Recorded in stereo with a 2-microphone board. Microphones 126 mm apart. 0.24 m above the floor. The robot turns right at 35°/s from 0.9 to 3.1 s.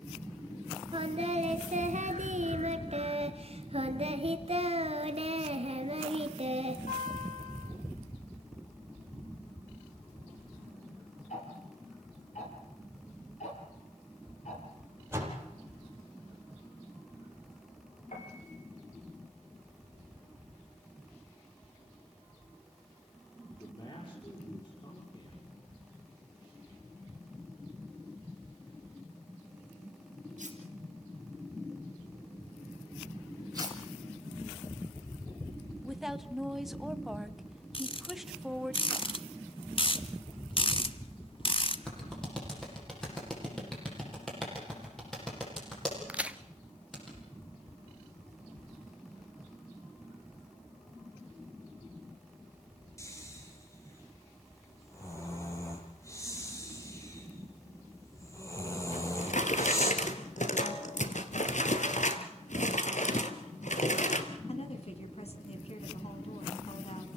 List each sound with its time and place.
0.9 s singing: 130° right, 1.6 m; by 6.8 s 55° right, 1.6 m
6.9 s a guitar: 85° left, 10 m
11.3 s ticking: 60° left (ahead or behind), 5.5 m
15.1 s a door slam: 20° right (ahead or behind), 5 m
18.1 s a piano: 65° left (ahead or behind), 6.5 m
23.5 s a man speaking: 35° left (ahead or behind), 6.5 m
30.4 s cutlery clinking: 80° right, 4 m
33.5 s cutlery clinking: 30° right (ahead or behind), 5.5 m
35.8 s a woman speaking: 5° right (ahead or behind), 1.3 m
37.7 s a rattle: 45° left (ahead or behind), 1.1 m
41.9 s a clap: 5° left (ahead or behind), 8 m
46.1 s a crack: 10° right (ahead or behind), 1.0 m
53.0 s snoring: 25° left (ahead or behind), 4.5 m
58.9 s a drawer: 70° left (ahead or behind), 1.9 m
64.5 s a woman speaking: 55° left (ahead or behind), 3 m